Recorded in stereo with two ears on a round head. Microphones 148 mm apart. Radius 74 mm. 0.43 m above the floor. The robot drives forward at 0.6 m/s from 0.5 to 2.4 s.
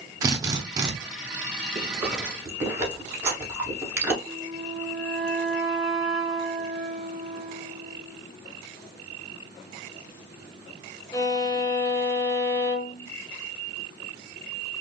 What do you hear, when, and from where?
0.2 s a drill: 20° right (ahead or behind), 0.8 m
1.8 s chewing: 20° right (ahead or behind), 1.2 m; by 4.2 s 15° right (ahead or behind), 1.6 m
4.3 s a flute: 5° right (ahead or behind), 0.8 m
11.1 s a violin: 25° left (ahead or behind), 1.0 m